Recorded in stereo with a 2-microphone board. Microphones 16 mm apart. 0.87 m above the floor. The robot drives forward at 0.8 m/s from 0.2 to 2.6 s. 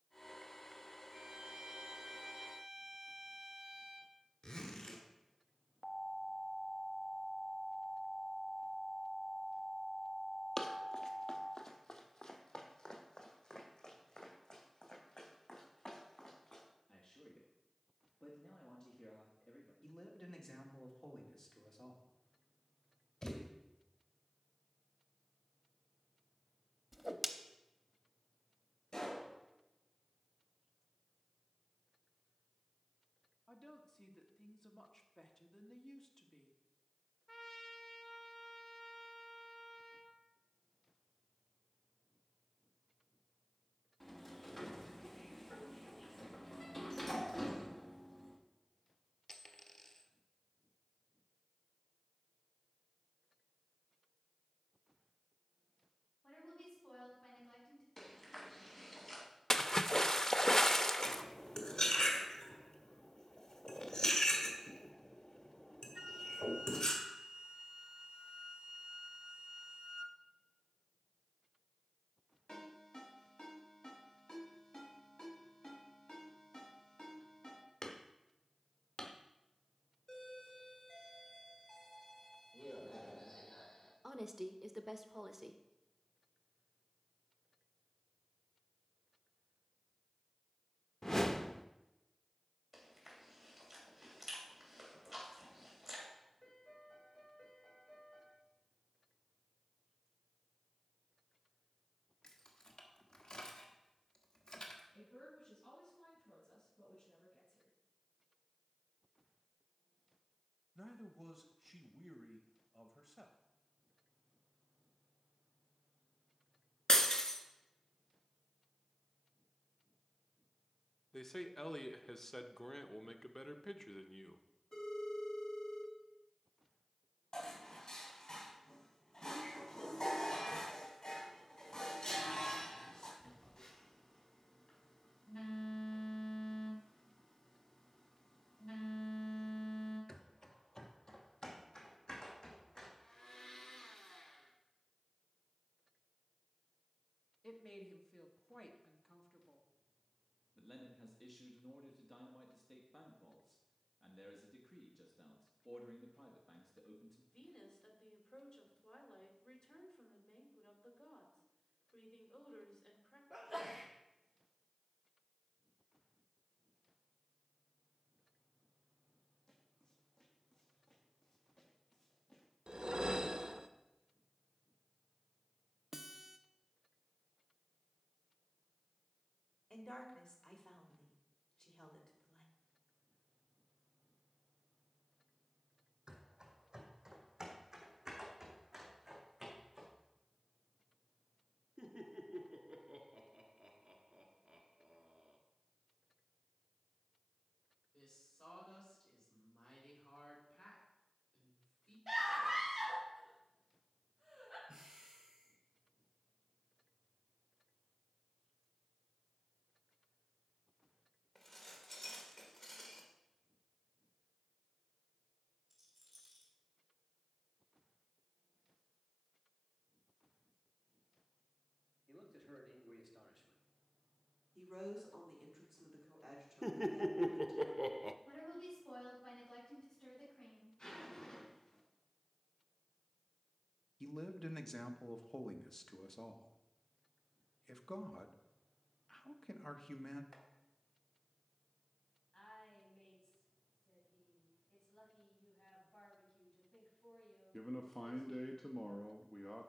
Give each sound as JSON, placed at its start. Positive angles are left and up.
{"t": 1.1, "sound": "a violin", "side_deg": -55, "distance_m": 0.8}
{"t": 4.4, "sound": "a zipper", "side_deg": 70, "distance_m": 2.0}
{"t": 5.8, "sound": "an alarm", "side_deg": 35, "distance_m": 0.9}
{"t": 10.6, "sound": "running footsteps", "side_deg": 35, "distance_m": 1.2}
{"t": 16.9, "sound": "a man speaking", "side_deg": 50, "distance_m": 1.4}
{"t": 19.8, "sound": "a man speaking", "side_deg": 35, "distance_m": 2.0}
{"t": 23.2, "sound": "a thud", "side_deg": 65, "distance_m": 1.7}
{"t": 26.9, "sound": "a whoosh", "side_deg": -5, "distance_m": 0.7}
{"t": 28.9, "sound": "a pop", "side_deg": 60, "distance_m": 5.5}
{"t": 33.5, "sound": "a woman speaking", "side_deg": 30, "distance_m": 1.3}
{"t": 37.3, "sound": "a trumpet", "side_deg": 10, "distance_m": 1.1}
{"t": 44.0, "sound": "a sliding door", "side_deg": 10, "distance_m": 1.3}
{"t": 49.3, "sound": "a dropped coin", "side_deg": 40, "distance_m": 1.0}
{"t": 56.2, "sound": "a woman speaking", "side_deg": 60, "distance_m": 5.5}
{"t": 58.0, "sound": "chewing", "side_deg": 15, "distance_m": 3.0}
{"t": 59.5, "sound": "a splash", "side_deg": 40, "distance_m": 0.5}
{"t": 61.0, "sound": "cutlery clinking", "side_deg": 65, "distance_m": 1.4}
{"t": 66.0, "sound": "a flute", "side_deg": -50, "distance_m": 1.2}
{"t": 72.5, "sound": "a ringtone", "side_deg": 70, "distance_m": 4.5}
{"t": 77.8, "sound": "hammering", "side_deg": 60, "distance_m": 1.0}
{"t": 80.1, "sound": "a doorbell", "side_deg": 50, "distance_m": 2.0}
{"t": 84.0, "sound": "a woman speaking", "side_deg": -20, "distance_m": 0.7}
{"t": 91.0, "sound": "a whoosh", "side_deg": 35, "distance_m": 0.5}
{"t": 92.7, "sound": "chewing", "side_deg": -10, "distance_m": 3.0}
{"t": 96.4, "sound": "a piano", "side_deg": 65, "distance_m": 2.5}
{"t": 102.2, "sound": "keys jangling", "side_deg": 70, "distance_m": 1.3}
{"t": 104.9, "sound": "a woman speaking", "side_deg": 65, "distance_m": 5.5}
{"t": 110.8, "sound": "a man speaking", "side_deg": 5, "distance_m": 0.7}
{"t": 116.9, "sound": "breaking glass", "side_deg": 50, "distance_m": 1.3}
{"t": 121.1, "sound": "a man speaking", "side_deg": 25, "distance_m": 0.7}
{"t": 124.7, "sound": "a phone ringing", "side_deg": 50, "distance_m": 4.5}
{"t": 127.3, "sound": "dishes clattering", "side_deg": 65, "distance_m": 3.5}
{"t": 133.2, "sound": "a phone buzzing", "side_deg": 70, "distance_m": 5.0}
{"t": 140.1, "sound": "running footsteps", "side_deg": 35, "distance_m": 1.1}
{"t": 143.0, "sound": "a blender", "side_deg": 55, "distance_m": 1.9}
{"t": 147.4, "sound": "a woman speaking", "side_deg": 35, "distance_m": 1.3}
{"t": 150.6, "sound": "a man speaking", "side_deg": 5, "distance_m": 1.1}
{"t": 157.3, "sound": "a woman speaking", "side_deg": 70, "distance_m": 2.5}
{"t": 163.3, "sound": "a sneeze", "side_deg": -20, "distance_m": 2.0}
{"t": 169.5, "sound": "footsteps", "side_deg": 45, "distance_m": 3.0}
{"t": 172.7, "sound": "a whoosh", "side_deg": -70, "distance_m": 0.5}
{"t": 175.9, "sound": "a guitar", "side_deg": -30, "distance_m": 0.5}
{"t": 179.7, "sound": "a woman speaking", "side_deg": 70, "distance_m": 2.0}
{"t": 186.1, "sound": "running footsteps", "side_deg": -60, "distance_m": 2.0}
{"t": 191.8, "sound": "laughter", "side_deg": -75, "distance_m": 1.5}
{"t": 197.9, "sound": "a woman speaking", "side_deg": 80, "distance_m": 3.5}
{"t": 202.1, "sound": "a scream", "side_deg": -10, "distance_m": 4.5}
{"t": 204.7, "sound": "breathing", "side_deg": -60, "distance_m": 4.0}
{"t": 211.3, "sound": "dishes clattering", "side_deg": 20, "distance_m": 1.8}
{"t": 215.7, "sound": "a rattle", "side_deg": -5, "distance_m": 2.5}
{"t": 222.1, "sound": "a man speaking", "side_deg": 0, "distance_m": 2.0}
{"t": 224.6, "sound": "a woman speaking", "side_deg": -10, "distance_m": 3.0}
{"t": 226.6, "sound": "laughter", "side_deg": -10, "distance_m": 0.5}
{"t": 228.2, "sound": "a woman speaking", "side_deg": 75, "distance_m": 5.5}
{"t": 230.8, "sound": "a zipper", "side_deg": 85, "distance_m": 5.5}
{"t": 234.0, "sound": "a man speaking", "side_deg": 25, "distance_m": 0.8}
{"t": 240.3, "sound": "chopping", "side_deg": 25, "distance_m": 1.3}
{"t": 242.3, "sound": "a woman speaking", "side_deg": 60, "distance_m": 5.5}
{"t": 247.5, "sound": "a man speaking", "side_deg": 25, "distance_m": 0.7}